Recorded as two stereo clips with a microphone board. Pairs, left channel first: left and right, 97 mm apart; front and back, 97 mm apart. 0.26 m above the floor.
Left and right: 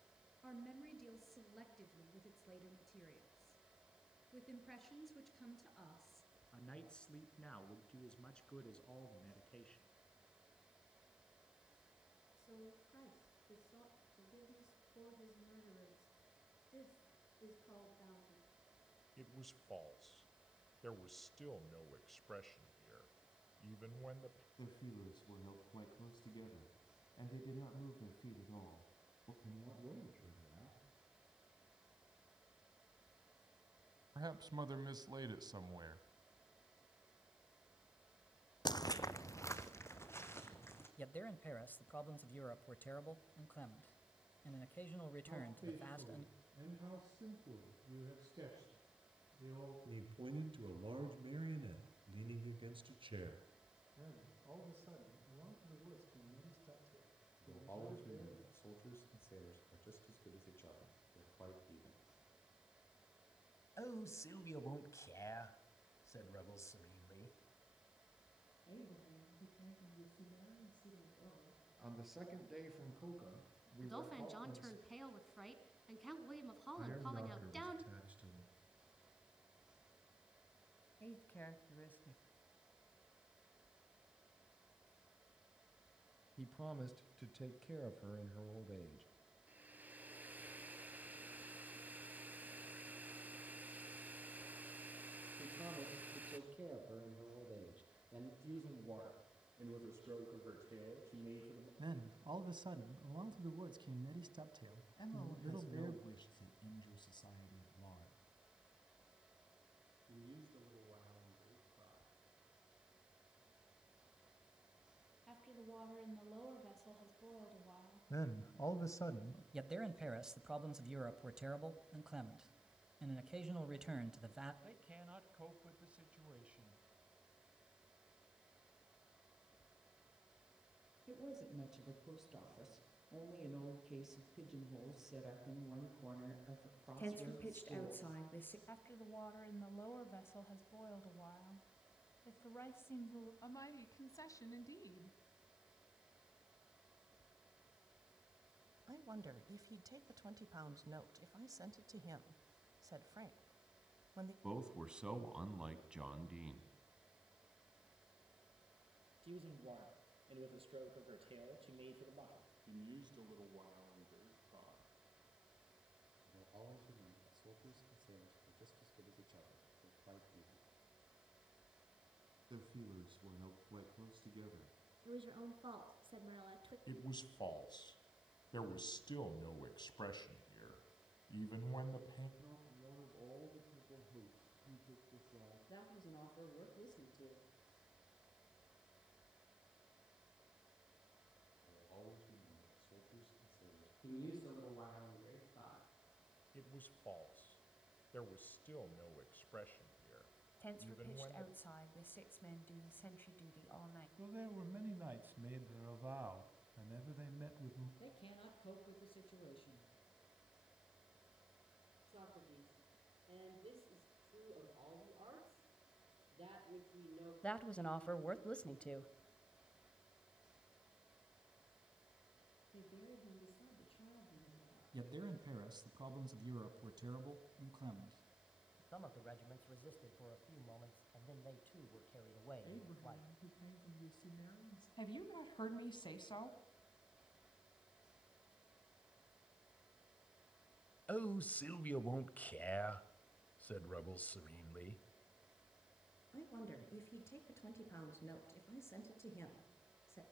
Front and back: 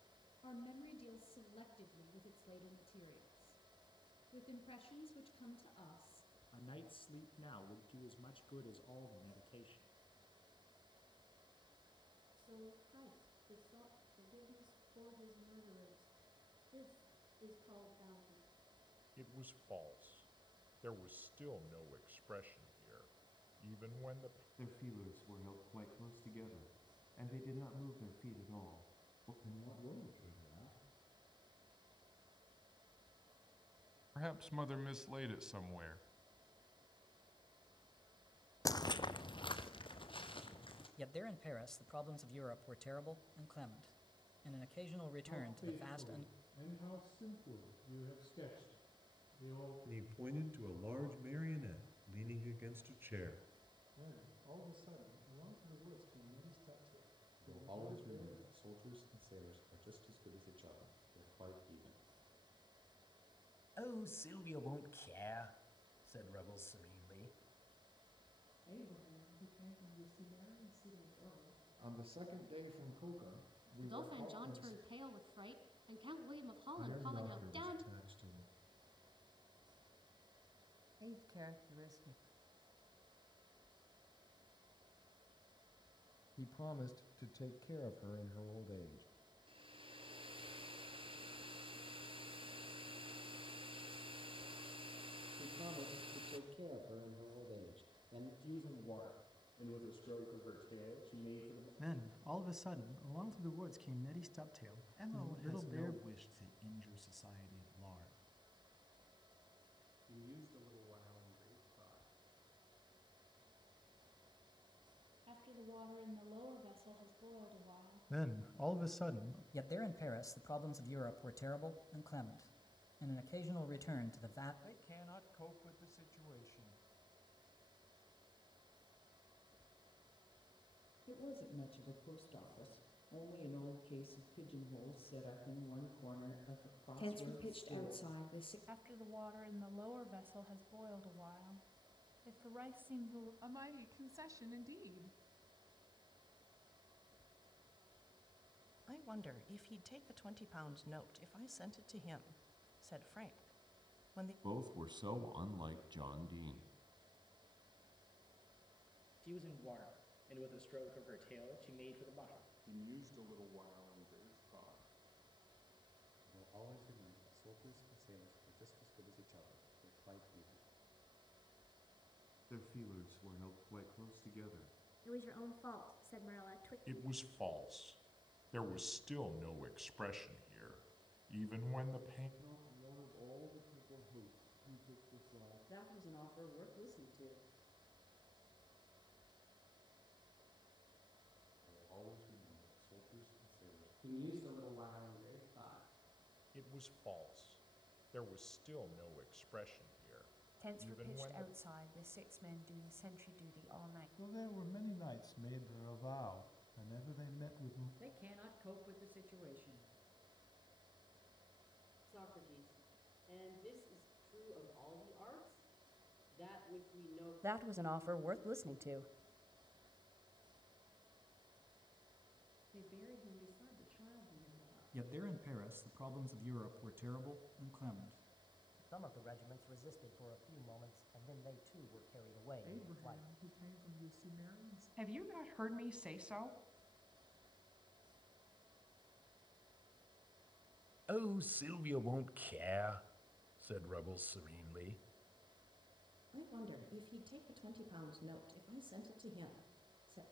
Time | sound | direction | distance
0.4 | a woman speaking | straight ahead | 4.5 m
6.5 | a man speaking | 10° left | 2.5 m
12.4 | a woman speaking | 150° left | 4.5 m
19.2 | a man speaking | 175° left | 0.9 m
24.6 | a man speaking | 65° left | 2.5 m
29.4 | a man speaking | 10° right | 4 m
34.1 | a man speaking | 100° right | 1.2 m
38.6 | footsteps | 50° left | 0.6 m
41.0 | a man speaking | 75° left | 0.9 m
45.3 | a man speaking | 40° right | 5 m
49.9 | a man speaking | 115° right | 4 m
54.0 | a man speaking | 160° right | 9 m
57.4 | a man speaking | 155° left | 6.5 m
63.8 | a man speaking | 50° left | 2.0 m
68.7 | a woman speaking | 50° left | 6.5 m
71.8 | a man speaking | 175° right | 6 m
73.8 | a woman speaking | straight behind | 3 m
76.8 | a man speaking | 165° right | 5 m
81.0 | a man speaking | 155° left | 1.6 m
86.4 | a man speaking | straight ahead | 1.2 m
89.5 | a hair dryer | 160° right | 2 m
95.4 | a man speaking | 165° right | 6.5 m
98.4 | a man speaking | 30° right | 9.5 m
101.8 | a man speaking | 95° right | 1.8 m
105.0 | a man speaking | 90° left | 2.5 m
110.1 | a man speaking | 125° right | 4 m
115.3 | a woman speaking | straight behind | 6 m
118.1 | a man speaking | 85° left | 1.3 m
119.5 | a man speaking | 10° right | 1.2 m
124.6 | a man speaking | 25° right | 1.8 m
131.1 | a woman speaking | 5° right | 7.5 m
137.0 | a woman speaking | 20° left | 4 m
138.7 | a woman speaking | 130° left | 1.7 m
143.4 | a woman speaking | 135° left | 1.6 m
148.9 | a woman speaking | 90° right | 1.2 m
154.4 | a man speaking | 170° right | 1.9 m
159.2 | a man speaking | 80° right | 5.5 m
162.7 | a man speaking | 130° right | 5.5 m
166.3 | a man speaking | 125° right | 5 m
172.5 | a man speaking | 70° right | 2.5 m
175.1 | a woman speaking | 65° right | 3.5 m
176.9 | a man speaking | 95° left | 2 m
182.4 | a man speaking | 155° right | 4 m
185.7 | a woman speaking | 50° left | 5 m
191.6 | a man speaking | 70° left | 7 m
194.0 | a man speaking | 135° left | 9 m
196.5 | a man speaking | 75° left | 1.1 m
200.6 | a woman speaking | 140° left | 1.6 m
204.2 | a man speaking | 25° right | 2.5 m
208.0 | a man speaking | 110° left | 4.5 m
212.1 | a man speaking | 85° right | 5.5 m
217.4 | a woman speaking | 155° left | 1.2 m
222.7 | a woman speaking | 100° left | 6 m
224.9 | a man speaking | 120° right | 1.7 m
228.9 | a man speaking | 30° left | 1.7 m
232.6 | a woman speaking | 130° left | 3.5 m
235.0 | a woman speaking | 105° left | 2 m
241.1 | a man speaking | 140° left | 1.0 m
246.3 | a woman speaking | 150° left | 5 m